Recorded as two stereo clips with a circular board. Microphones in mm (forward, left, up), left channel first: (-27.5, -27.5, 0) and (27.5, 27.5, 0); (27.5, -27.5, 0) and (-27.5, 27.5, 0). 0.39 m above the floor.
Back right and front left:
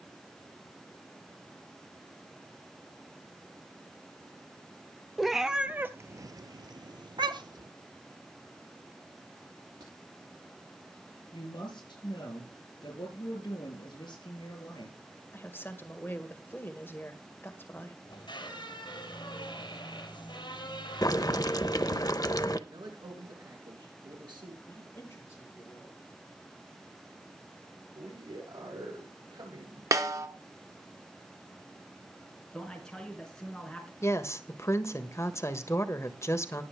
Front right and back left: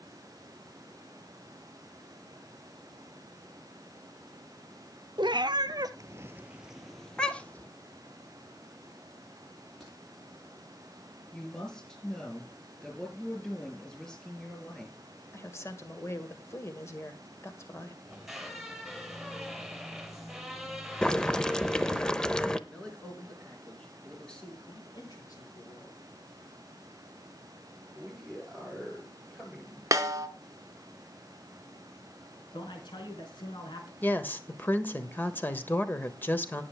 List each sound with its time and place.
5.2 s a cat meowing: 135° left, 1.0 m; by 7.7 s 25° left, 1.3 m
9.8 s a crack: 40° left, 8 m
11.3 s a woman speaking: 125° right, 5.5 m
15.3 s a woman speaking: 80° right, 1.8 m
18.1 s a squeak: 135° right, 1.9 m
21.0 s boiling: 125° right, 0.7 m
22.7 s a man speaking: 35° left, 5 m
24.7 s a man speaking: 80° right, 7.5 m
27.9 s a man speaking: 45° left, 10 m
29.9 s a snare drum: 90° left, 1.3 m
32.5 s a man speaking: 55° right, 4 m
34.0 s a woman speaking: 100° right, 1.3 m